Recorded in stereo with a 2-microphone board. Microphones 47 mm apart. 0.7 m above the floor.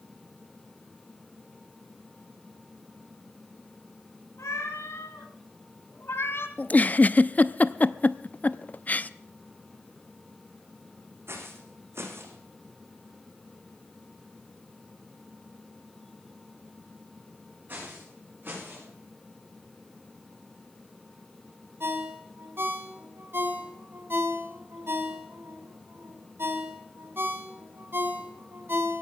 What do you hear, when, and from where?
4.4 s a cat meowing: 85° left, 3.5 m; by 6.5 s 55° left (ahead or behind), 1.6 m
6.6 s a giggle: 35° left (ahead or behind), 0.5 m
11.3 s footsteps: 65° right (ahead or behind), 3 m; by 12.4 s 70° right (ahead or behind), 3 m
17.7 s footsteps: 45° right (ahead or behind), 7.5 m; by 18.9 s 50° right (ahead or behind), 7 m
21.8 s a ringtone: 50° right (ahead or behind), 3 m